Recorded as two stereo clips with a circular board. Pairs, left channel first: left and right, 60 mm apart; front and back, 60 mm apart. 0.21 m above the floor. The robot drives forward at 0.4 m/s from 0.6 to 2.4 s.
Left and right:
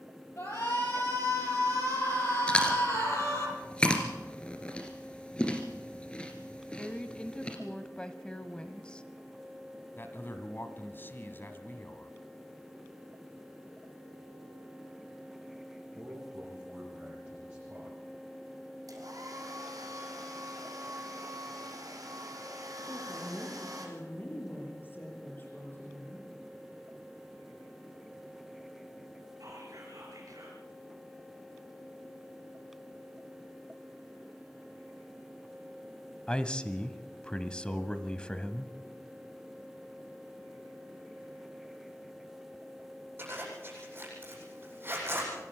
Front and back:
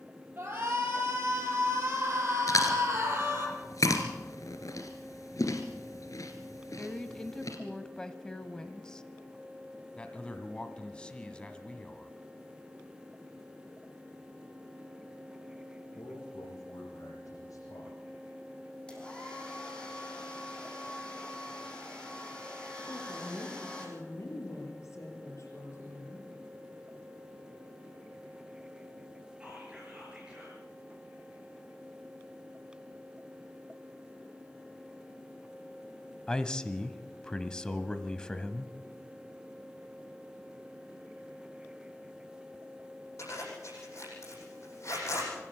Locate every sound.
0.4 s a shout: 125° left, 6.5 m; by 3.5 s 130° left, 6.5 m
2.5 s chewing: 15° left, 2.5 m
6.8 s a woman speaking: 55° left, 1.0 m
10.0 s a man speaking: 65° left, 1.5 m
15.9 s a man speaking: 25° right, 8.5 m
18.9 s a hair dryer: 75° right, 4 m
22.9 s a woman speaking: 35° left, 5.5 m
29.4 s whispering: 105° right, 4 m
36.3 s a man speaking: 50° left, 1.0 m
43.2 s a zipper: 40° right, 9 m